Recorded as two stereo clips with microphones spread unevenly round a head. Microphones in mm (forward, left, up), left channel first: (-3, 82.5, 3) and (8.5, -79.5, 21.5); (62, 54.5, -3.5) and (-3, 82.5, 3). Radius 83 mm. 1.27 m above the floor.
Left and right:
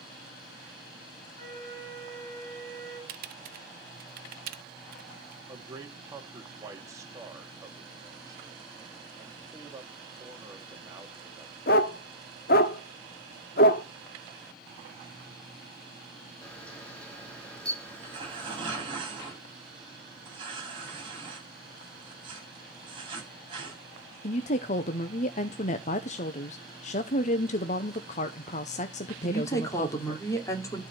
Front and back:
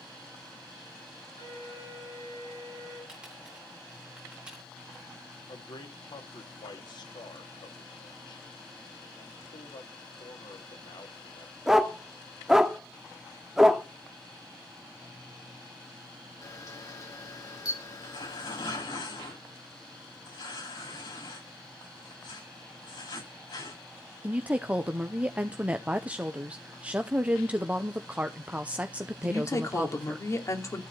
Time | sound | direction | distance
1.4 | a flute | 25° right | 8.5 m
3.1 | typing on a keyboard | 120° right | 0.9 m
5.5 | a man speaking | 15° right | 2.5 m
11.7 | a dog barking | 80° left | 1.0 m
16.4 | a camera shutter | 10° left | 3 m
17.9 | tearing paper | 25° right | 8.5 m
24.2 | a woman speaking | 85° left | 0.7 m
29.2 | a woman speaking | 20° left | 2.5 m